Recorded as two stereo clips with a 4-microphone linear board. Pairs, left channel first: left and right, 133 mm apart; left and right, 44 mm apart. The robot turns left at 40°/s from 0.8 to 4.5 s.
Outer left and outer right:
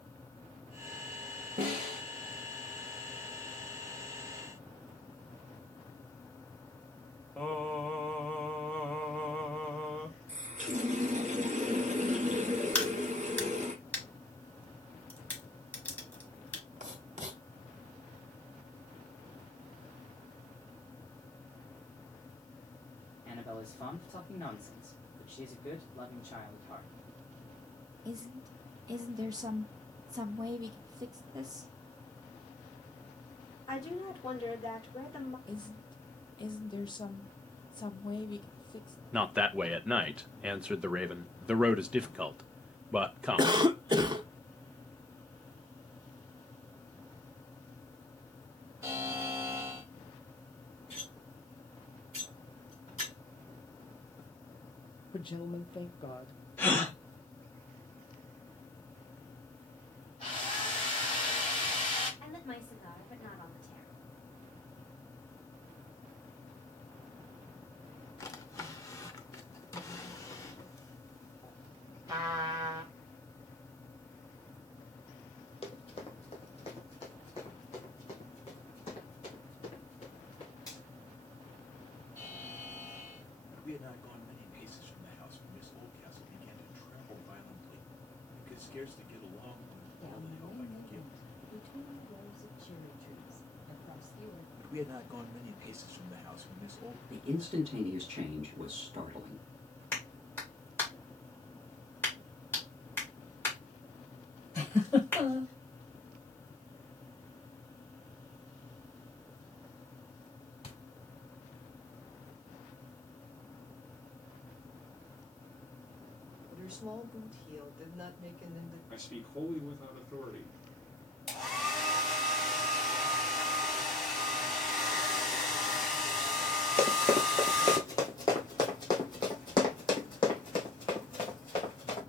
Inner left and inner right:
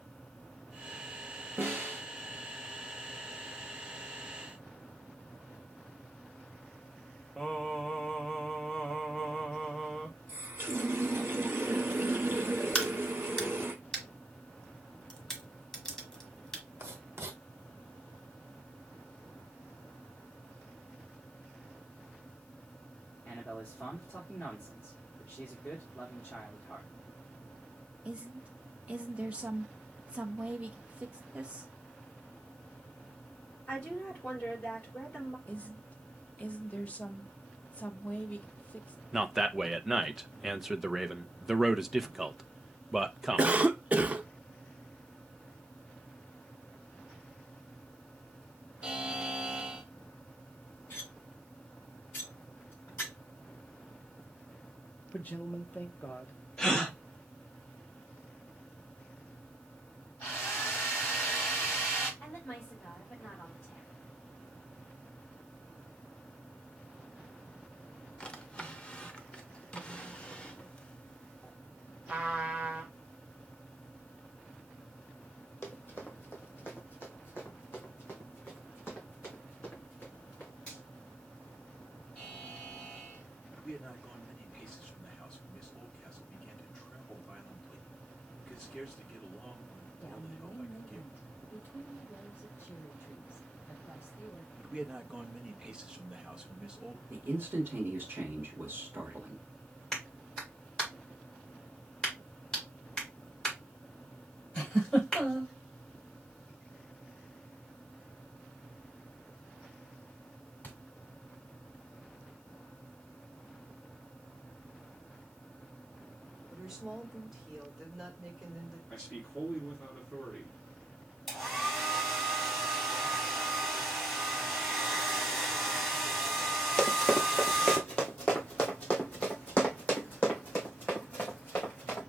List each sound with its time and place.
1.6 s a snare drum: 80° right, 2 m; by 2.0 s 85° right, 2 m
7.4 s singing: 10° left (ahead or behind), 1.0 m
10.3 s a running tap: 65° right (ahead or behind), 0.9 m
12.8 s a crack: 15° left (ahead or behind), 1.1 m
16.8 s writing: 65° right (ahead or behind), 1.1 m
23.2 s a man speaking: 35° left (ahead or behind), 2 m
28.1 s a woman speaking: 30° right (ahead or behind), 0.8 m
33.7 s a woman speaking: 30° left (ahead or behind), 3 m
35.5 s a woman speaking: 35° left (ahead or behind), 0.7 m
39.1 s a man speaking: 5° right (ahead or behind), 0.5 m
43.4 s a cough: 35° right (ahead or behind), 0.6 m
48.8 s a buzzer: 20° right (ahead or behind), 0.7 m
50.9 s cutlery clinking: 50° left (ahead or behind), 4.5 m
55.1 s a man speaking: 40° left (ahead or behind), 0.8 m
56.6 s a gasp: 15° left (ahead or behind), 1.2 m
60.2 s a drill: 40° left (ahead or behind), 4.5 m
62.2 s a woman speaking: 35° left (ahead or behind), 4 m
68.2 s a drawer: 25° left (ahead or behind), 0.7 m
72.1 s a trumpet: 25° right (ahead or behind), 1.2 m
75.6 s running footsteps: 45° left (ahead or behind), 1.5 m; by 80.5 s 50° left (ahead or behind), 4.5 m
80.7 s a finger snap: 30° left (ahead or behind), 3.5 m
82.2 s a buzzer: 25° left (ahead or behind), 4.5 m
83.5 s a man speaking: 15° left (ahead or behind), 2.5 m
90.0 s a woman speaking: 55° left (ahead or behind), 4 m
94.6 s a man speaking: 20° right (ahead or behind), 0.8 m
97.1 s a man speaking: 50° right (ahead or behind), 1.5 m
99.9 s a clap: 15° left (ahead or behind), 2 m
104.5 s a giggle: 25° left (ahead or behind), 4.5 m
110.6 s a thud: 45° left (ahead or behind), 1.5 m
116.5 s a woman speaking: 10° right (ahead or behind), 2 m
118.9 s a man speaking: 10° left (ahead or behind), 3.5 m
121.3 s a hair dryer: 5° left (ahead or behind), 3 m
126.8 s running footsteps: 15° left (ahead or behind), 1.3 m; by 132.0 s 40° left (ahead or behind), 4 m